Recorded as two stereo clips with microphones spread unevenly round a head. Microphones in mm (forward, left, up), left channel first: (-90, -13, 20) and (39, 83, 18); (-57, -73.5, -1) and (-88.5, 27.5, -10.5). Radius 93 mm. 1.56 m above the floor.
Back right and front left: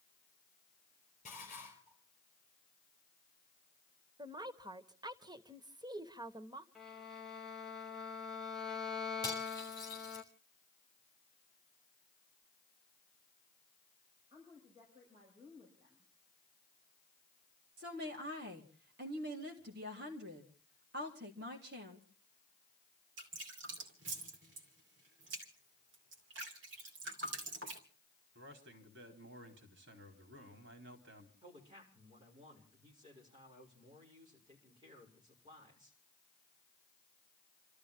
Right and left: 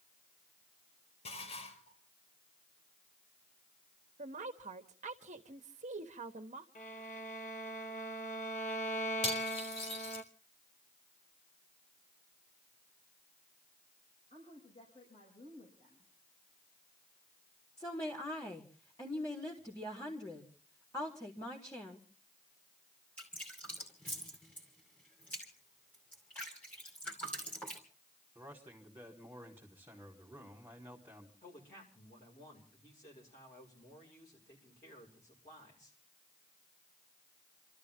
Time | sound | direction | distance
1.2 | dishes clattering | 90° right | 4 m
4.2 | a woman speaking | 100° left | 1.3 m
6.8 | a violin | 55° right | 1.3 m
9.2 | cutlery clinking | 70° right | 5 m
14.3 | a woman speaking | 35° right | 6.5 m
17.8 | a woman speaking | straight ahead | 3.5 m
23.2 | dripping | 5° left | 2.5 m
28.4 | a man speaking | 30° left | 4.5 m
31.4 | a man speaking | 30° right | 6.5 m